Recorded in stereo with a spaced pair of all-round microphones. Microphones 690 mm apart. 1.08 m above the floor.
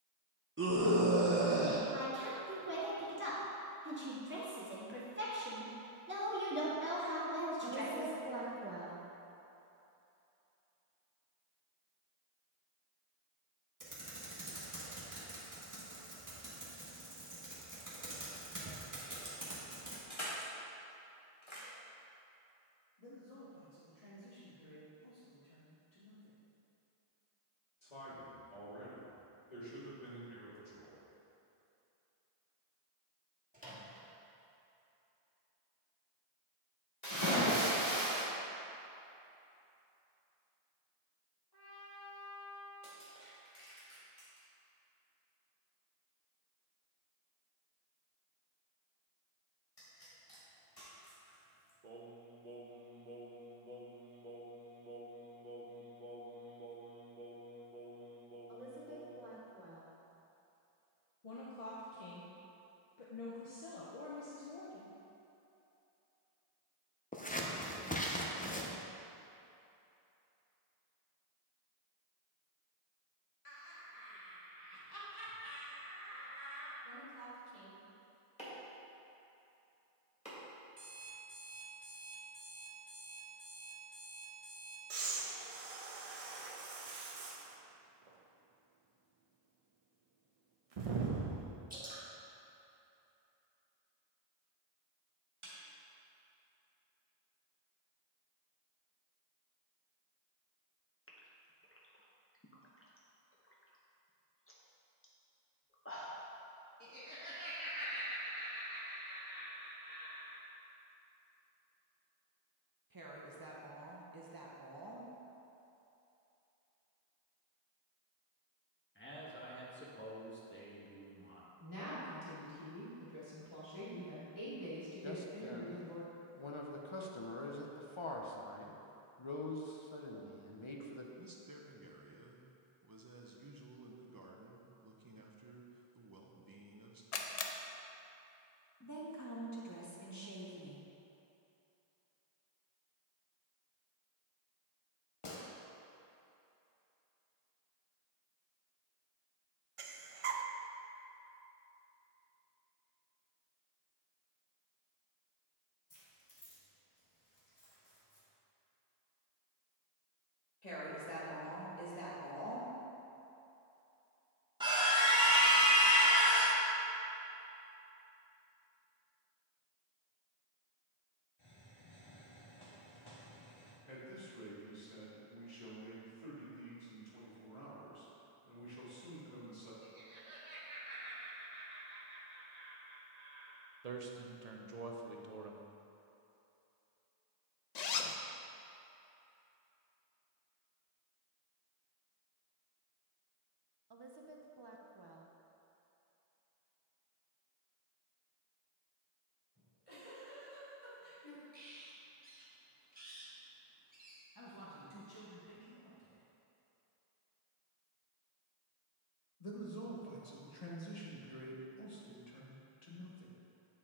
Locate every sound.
0.6 s a scream: 20° right (ahead or behind), 0.7 m; by 1.8 s 60° right (ahead or behind), 0.9 m
1.9 s a woman speaking: 15° right (ahead or behind), 1.8 m
7.6 s a woman speaking: 15° right (ahead or behind), 1.2 m
13.8 s typing on a keyboard: 25° right (ahead or behind), 1.4 m
20.1 s crushing: 40° left (ahead or behind), 1.5 m
23.0 s a man speaking: 55° left (ahead or behind), 1.5 m
27.8 s a man speaking: 80° left, 2 m
33.5 s a microwave: 10° right (ahead or behind), 1.4 m
37.0 s a splash: 70° left (ahead or behind), 2 m
41.5 s a trumpet: 35° left (ahead or behind), 1.3 m
42.8 s crushing: 65° left (ahead or behind), 2 m
49.8 s a pop: 50° left (ahead or behind), 2 m
51.8 s singing: 80° right, 1.0 m
58.5 s a woman speaking: 75° right (ahead or behind), 2 m
61.2 s a woman speaking: 60° left (ahead or behind), 0.8 m
67.1 s scissors: 15° left (ahead or behind), 0.5 m
73.5 s laughter: 60° left (ahead or behind), 1.9 m
76.8 s a woman speaking: 80° left, 2 m
78.4 s chopping: 10° left (ahead or behind), 2 m
80.8 s an alarm clock: 70° right (ahead or behind), 2 m
84.9 s breathing: 55° right (ahead or behind), 0.7 m
91.7 s dripping: 10° right (ahead or behind), 1.5 m
95.4 s a snare drum: 15° right (ahead or behind), 2 m
101.1 s a gasp: 20° left (ahead or behind), 0.8 m
106.8 s laughter: 15° left (ahead or behind), 1.6 m
112.9 s a woman speaking: 30° right (ahead or behind), 0.9 m
119.0 s a man speaking: 15° left (ahead or behind), 1.3 m
121.6 s a woman speaking: 50° left (ahead or behind), 2 m
125.0 s a man speaking: 45° left (ahead or behind), 0.7 m
131.2 s a man speaking: 30° right (ahead or behind), 0.7 m
137.1 s a camera shutter: 65° left (ahead or behind), 0.6 m
138.8 s a woman speaking: 25° left (ahead or behind), 1.3 m
145.2 s a gunshot: 50° left (ahead or behind), 0.8 m
149.8 s breathing: 55° right (ahead or behind), 0.5 m
155.9 s keys jangling: 80° left, 1.6 m
160.6 s a woman speaking: 70° left (ahead or behind), 1.9 m
164.6 s a scream: 5° right (ahead or behind), 1.3 m
171.4 s a hiss: 45° left (ahead or behind), 1.7 m
173.8 s a man speaking: 85° left, 2 m
179.8 s laughter: 70° right (ahead or behind), 1.4 m
183.8 s a man speaking: 65° right (ahead or behind), 0.8 m
187.8 s a zipper: 75° left (ahead or behind), 0.6 m
193.9 s a woman speaking: 35° right (ahead or behind), 0.6 m
199.6 s a giggle: 50° left (ahead or behind), 2.5 m
201.5 s a bird: 10° right (ahead or behind), 1.2 m
204.3 s a man speaking: 35° left (ahead or behind), 0.9 m
209.4 s a man speaking: 60° left (ahead or behind), 1.3 m